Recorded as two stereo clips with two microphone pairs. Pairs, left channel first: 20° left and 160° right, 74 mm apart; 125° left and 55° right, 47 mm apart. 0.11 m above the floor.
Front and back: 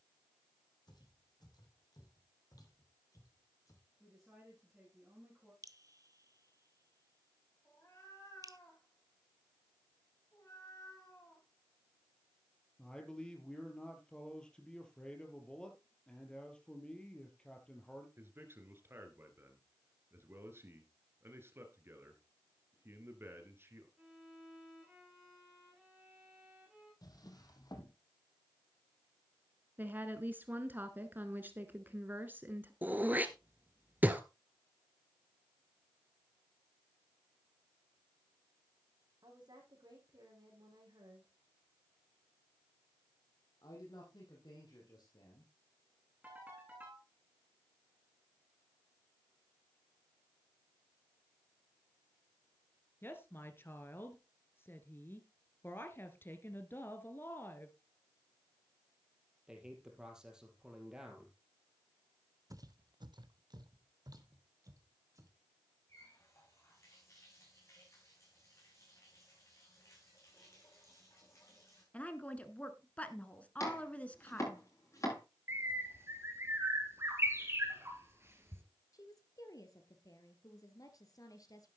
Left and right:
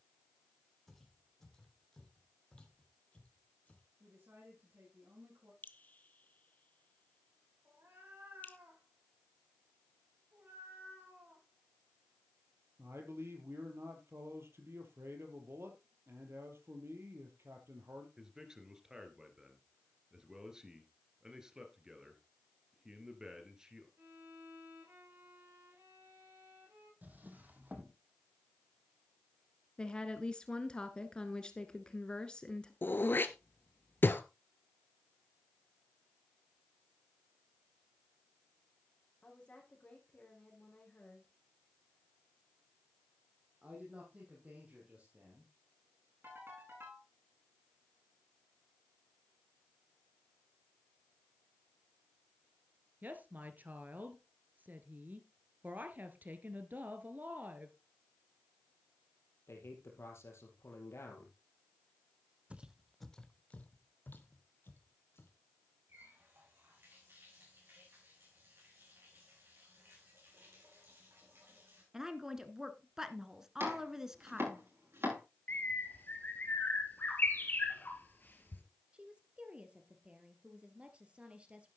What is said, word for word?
We decided to take the only course. I believe we are not fellows to be afraid of a bullet, and as for me, if Captain Hart... His vixen was tired by then, as well as he, and they slept together, he in the bed and she... They had at least one topic on which they could converse in... T- I was at the Great Pyramid when I heard. I did not think of danger just then. Yes, my child, said he, for I have taken a dove alive. They hate the process of pulling down. And I'm going to work buttonholes all over this cotton. She was furious at the fairy, who was as much astonished as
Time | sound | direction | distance
0.9 | footsteps | 35° left | 3.5 m
4.0 | a woman speaking | 75° right | 7.5 m
5.6 | dripping | 165° left | 0.7 m
7.7 | a cat meowing | 30° right | 7 m
12.8 | a man speaking | 60° right | 2.5 m
18.2 | a man speaking | 130° right | 2 m
24.0 | a violin | 80° right | 7.5 m
27.0 | a drawer | 10° right | 2 m
29.8 | a woman speaking | 170° left | 1.2 m
32.8 | throat clearing | 140° left | 1.1 m
39.2 | a woman speaking | 170° right | 5 m
43.6 | a man speaking | straight ahead | 4 m
46.2 | a ringtone | 95° right | 8.5 m
53.0 | a woman speaking | 30° right | 1.6 m
59.5 | a man speaking | 120° left | 3 m
62.5 | footsteps | 125° right | 0.9 m
65.9 | a running tap | 30° right | 6.5 m
71.9 | a woman speaking | 5° right | 1.2 m
73.6 | chopping | 30° right | 8 m
75.5 | a bird | 155° left | 2.5 m
78.9 | a woman speaking | straight ahead | 2.5 m